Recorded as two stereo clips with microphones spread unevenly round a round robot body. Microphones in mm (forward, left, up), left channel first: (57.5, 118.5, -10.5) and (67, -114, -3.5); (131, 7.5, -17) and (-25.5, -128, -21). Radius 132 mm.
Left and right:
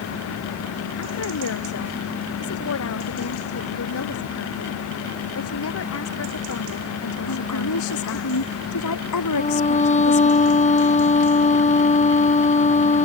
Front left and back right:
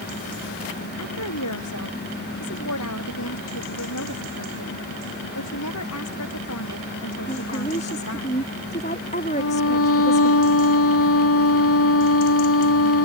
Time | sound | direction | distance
1.0 | a woman speaking | 70° left | ?
7.3 | a woman speaking | 105° left | ?
9.4 | a violin | 30° left | ?